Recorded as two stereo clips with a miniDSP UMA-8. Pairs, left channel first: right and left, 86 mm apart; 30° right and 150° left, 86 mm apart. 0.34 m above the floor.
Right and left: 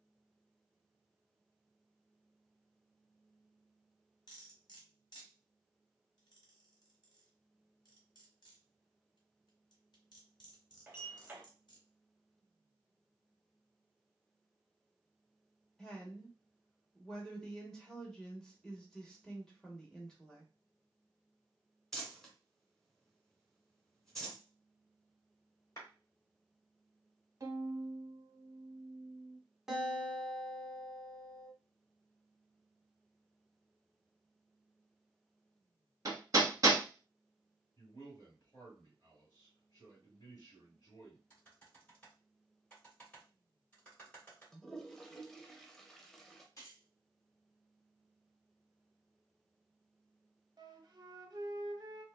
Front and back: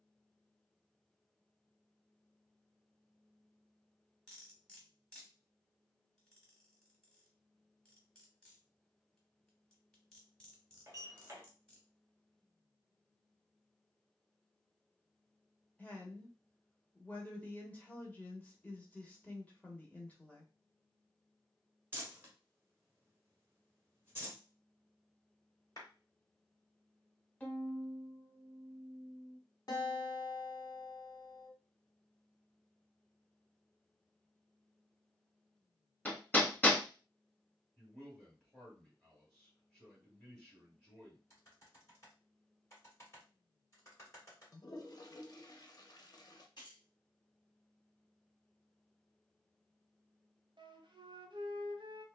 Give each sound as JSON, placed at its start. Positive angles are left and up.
{"t": 4.3, "sound": "cutlery clinking", "azimuth_deg": -110, "distance_m": 1.1}
{"t": 10.9, "sound": "a sliding door", "azimuth_deg": 140, "distance_m": 1.2}
{"t": 15.8, "sound": "a woman speaking", "azimuth_deg": -20, "distance_m": 0.8}
{"t": 21.9, "sound": "crumpling", "azimuth_deg": -175, "distance_m": 1.3}
{"t": 25.8, "sound": "a clap", "azimuth_deg": -50, "distance_m": 1.0}
{"t": 27.4, "sound": "a violin", "azimuth_deg": 40, "distance_m": 0.6}
{"t": 29.7, "sound": "a guitar", "azimuth_deg": 5, "distance_m": 0.9}
{"t": 36.0, "sound": "hammering", "azimuth_deg": 40, "distance_m": 0.8}
{"t": 37.8, "sound": "a man speaking", "azimuth_deg": -105, "distance_m": 1.4}
{"t": 41.3, "sound": "typing on a keyboard", "azimuth_deg": -30, "distance_m": 1.7}
{"t": 44.5, "sound": "a toilet flushing", "azimuth_deg": -5, "distance_m": 0.5}
{"t": 46.6, "sound": "keys jangling", "azimuth_deg": -45, "distance_m": 1.5}
{"t": 50.6, "sound": "a flute", "azimuth_deg": 130, "distance_m": 0.5}